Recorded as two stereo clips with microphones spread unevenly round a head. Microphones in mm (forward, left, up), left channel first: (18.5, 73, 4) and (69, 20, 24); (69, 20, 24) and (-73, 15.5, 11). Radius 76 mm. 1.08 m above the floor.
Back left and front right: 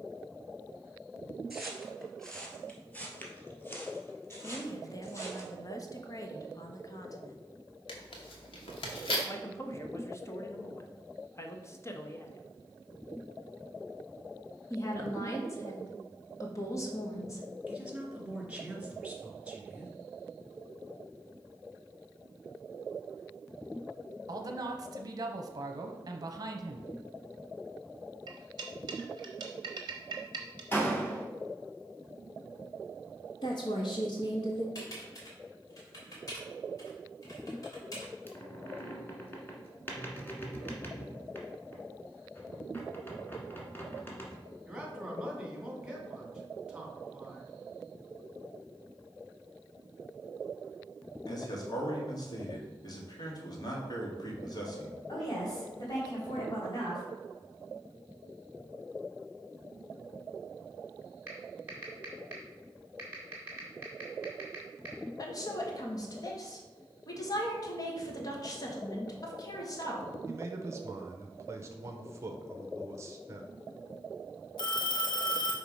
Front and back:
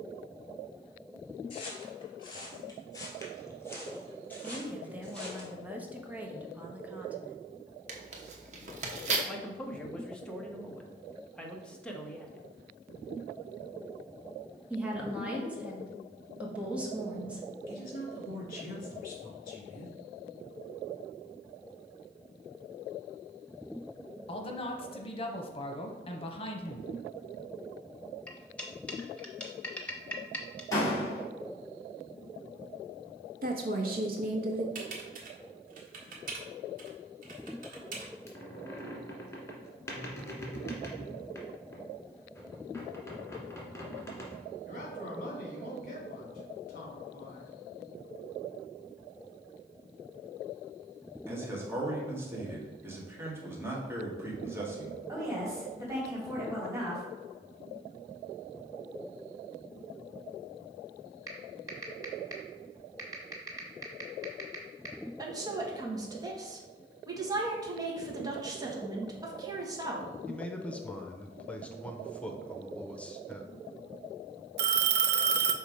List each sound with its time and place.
1.5 s footsteps: 20° left, 1.3 m; by 5.4 s 85° left, 2.5 m
4.4 s a woman speaking: 105° left, 1.0 m
7.9 s tearing paper: 145° left, 1.1 m
9.3 s a man speaking: 85° left, 1.1 m
14.7 s a woman speaking: 105° left, 1.6 m
17.7 s a woman speaking: 30° left, 2.5 m
24.3 s a man speaking: 30° right, 0.8 m
28.3 s cutlery clinking: 80° right, 0.6 m
30.7 s a door slam: 70° left, 2 m
33.4 s a woman speaking: 160° left, 1.2 m
34.8 s typing on a keyboard: 170° left, 1.5 m
38.3 s a squeak: 65° left, 1.7 m
44.6 s a man speaking: 35° left, 2.5 m
51.3 s a man speaking: 110° left, 1.9 m
55.1 s a woman speaking: 110° left, 3 m
61.3 s typing on a keyboard: 110° right, 1.1 m
65.2 s a woman speaking: 120° left, 1.5 m
70.3 s a man speaking: 80° right, 0.7 m
74.6 s a phone ringing: 175° left, 0.6 m